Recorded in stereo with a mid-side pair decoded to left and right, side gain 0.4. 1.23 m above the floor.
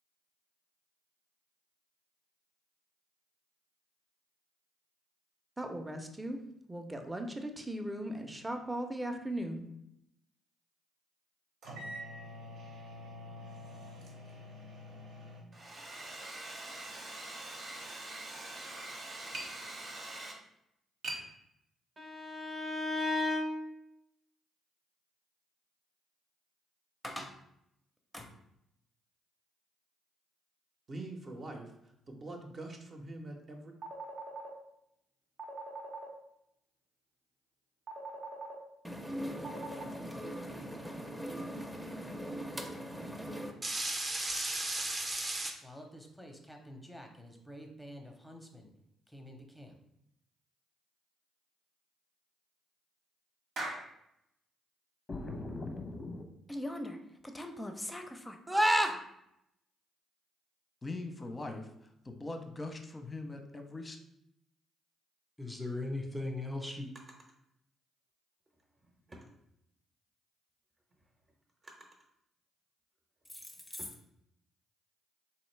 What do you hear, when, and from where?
5.6 s a woman speaking: 10° right, 0.6 m
11.6 s a microwave: 70° right, 1.0 m
15.5 s a hair dryer: 40° right, 0.9 m
19.3 s tapping: 70° right, 1.0 m
22.0 s a violin: 25° right, 0.9 m
27.0 s a cupboard door: 5° left, 0.6 m
30.9 s a man speaking: 40° right, 0.7 m
33.8 s a phone ringing: 65° right, 0.7 m
38.9 s dishes clattering: straight ahead, 0.6 m
43.6 s frying: 25° right, 0.7 m
45.6 s a man speaking: straight ahead, 0.7 m
53.6 s a clap: 70° right, 1.1 m
55.1 s a splash: 40° left, 0.5 m
56.5 s a woman speaking: 15° left, 0.5 m
58.5 s a scream: 10° right, 0.5 m
60.8 s a man speaking: 25° left, 0.6 m
65.4 s a man speaking: 5° left, 0.8 m
67.0 s a drawer: 30° right, 0.8 m
73.2 s keys jangling: 10° left, 0.7 m